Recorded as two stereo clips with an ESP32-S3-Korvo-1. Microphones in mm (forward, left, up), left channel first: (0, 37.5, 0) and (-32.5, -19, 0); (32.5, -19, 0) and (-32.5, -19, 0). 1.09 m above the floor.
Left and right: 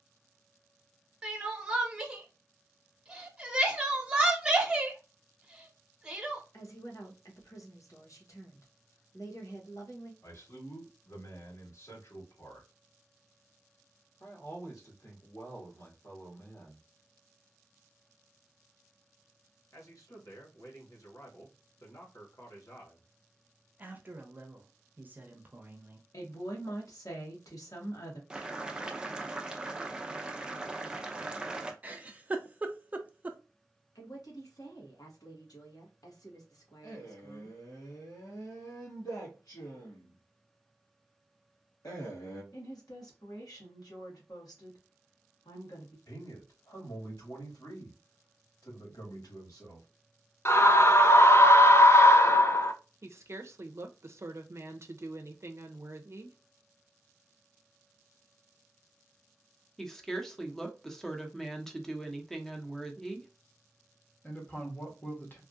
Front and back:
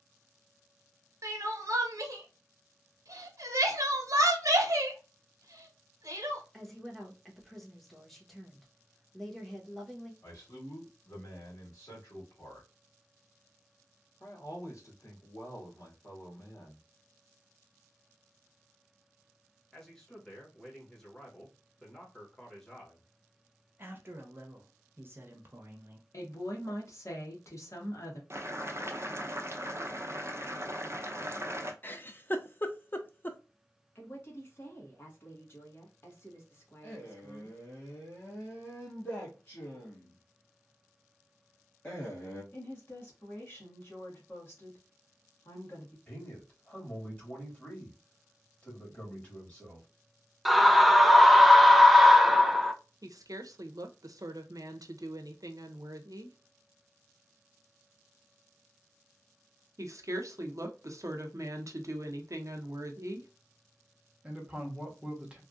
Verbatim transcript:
They don't love me. They don't love me. They don't... As he went out at the prisoner's door, she turned, laid her head lovingly... I slew the man in Central Park. Try always to think well of my fellow man. As he stood there, waiting his arrival, the knocker caught his eye. After a little, he said imploringly, a boy might say to some other... And what did he say? Asked Lady Julia, as soon as the squire was gone. And action. And... In his desperation, George boasted, I'm gonna be... Dang it, I'm only twenty-three, said Montgomery to himself. He scarcely looked the sort of man to do anything unworthy. He scarcely looked the sort of man to do anything unworthy. And upon what will the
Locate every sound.
1.2 s crying: 165° left, 1.0 m
6.5 s a woman speaking: 85° left, 1.2 m
10.2 s a man speaking: 40° left, 2 m
14.2 s a man speaking: 35° left, 1.6 m
19.7 s a man speaking: 80° left, 1.4 m
23.8 s a man speaking: 165° right, 0.9 m
26.1 s a woman speaking: 40° left, 1.4 m
28.3 s boiling: 170° left, 0.6 m
31.8 s a giggle: 55° right, 0.5 m
34.0 s a woman speaking: 50° left, 1.4 m
36.8 s a man speaking: 60° left, 1.5 m
42.5 s a woman speaking: 55° left, 1.6 m
46.1 s a man speaking: 60° left, 2.5 m
50.5 s a scream: 90° left, 0.5 m
53.0 s a woman speaking: 165° right, 0.6 m
59.8 s a woman speaking: 145° left, 0.8 m
64.2 s a man speaking: 110° left, 1.2 m